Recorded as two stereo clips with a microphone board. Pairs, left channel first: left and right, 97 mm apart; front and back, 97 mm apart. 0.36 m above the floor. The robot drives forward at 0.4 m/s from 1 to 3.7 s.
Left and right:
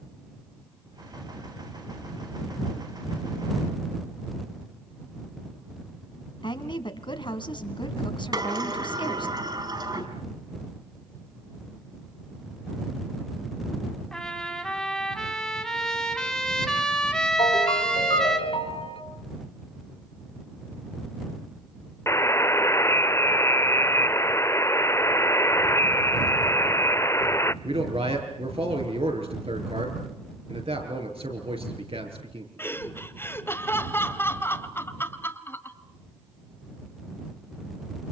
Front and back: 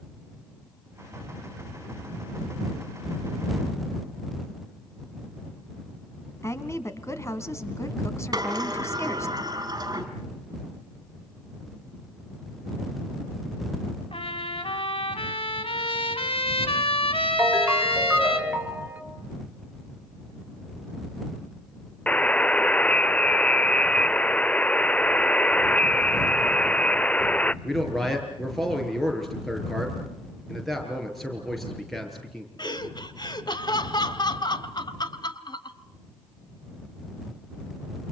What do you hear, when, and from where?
6.4 s a woman speaking: 60° left, 2.5 m
8.3 s a sliding door: 130° right, 4 m
14.1 s a trumpet: 5° left, 2.5 m
17.4 s a ringtone: 105° left, 3 m
22.1 s a buzzer: 65° left, 0.5 m
27.6 s a man speaking: 90° right, 6 m
32.6 s laughter: 30° left, 1.9 m